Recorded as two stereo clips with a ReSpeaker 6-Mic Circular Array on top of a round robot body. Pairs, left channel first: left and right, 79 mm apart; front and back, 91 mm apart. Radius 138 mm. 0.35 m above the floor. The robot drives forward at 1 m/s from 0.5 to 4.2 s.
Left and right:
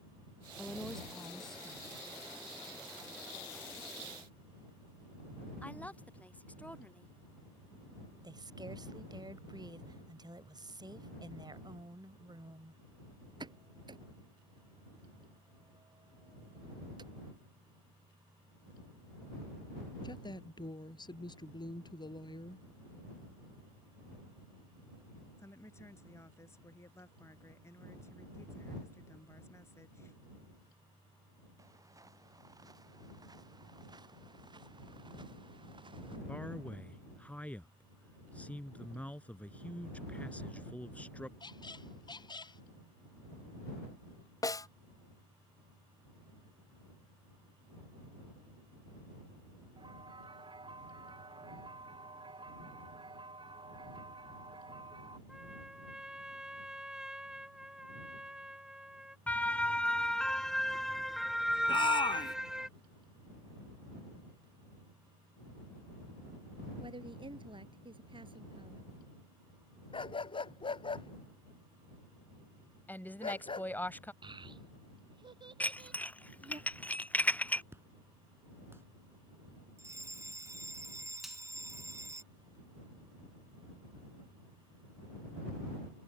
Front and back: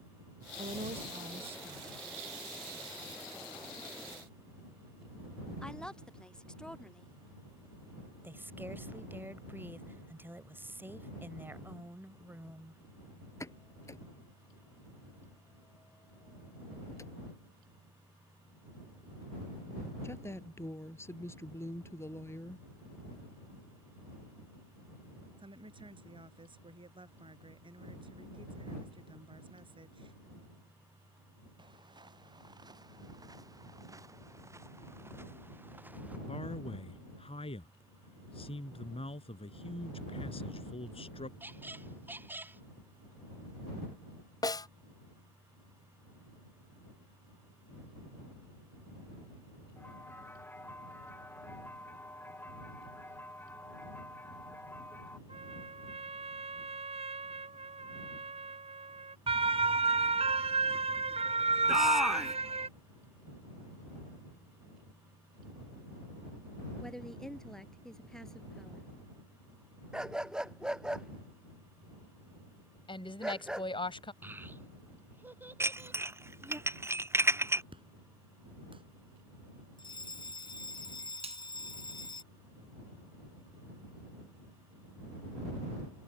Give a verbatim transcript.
Eleanor's eyes sparkled. I loved the place extraordinarily. They scarcely dared breathe until it was safe in their own room. Shut that door, said Mister Bloom to the lawyer. Summit returned to the office where he had left Margaret in order to repeat to her Mister Dunbar's message. Far away, high up, seemed the mouth of a huge passage full of structures. Die! Whether the intellect is a passive power. And is the next boy Oshkosh? Yep.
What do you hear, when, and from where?
0.6 s a woman speaking: 175° left
5.6 s a woman speaking: 65° left
8.2 s a woman speaking: 115° right
13.4 s a pop: 60° right
20.0 s a woman speaking: 65° left
25.4 s a woman speaking: 150° left
31.6 s footsteps: 140° right; by 36.2 s 105° right
36.3 s a man speaking: 15° left
41.4 s a squeak: 110° left
44.4 s a snare drum: 45° left
49.8 s a bell: 70° right
55.3 s a trumpet: 170° right
59.3 s a siren: 160° left; by 62.7 s 175° right
61.7 s a shout: 95° left
66.8 s a woman speaking: 85° right
69.9 s a dog barking: 95° left
72.9 s a woman speaking: 25° left
74.2 s a child speaking: 110° right
75.6 s dishes clattering: 145° left
77.7 s an explosion: 150° right
79.8 s a fire alarm: 40° right
81.2 s frying: 175° right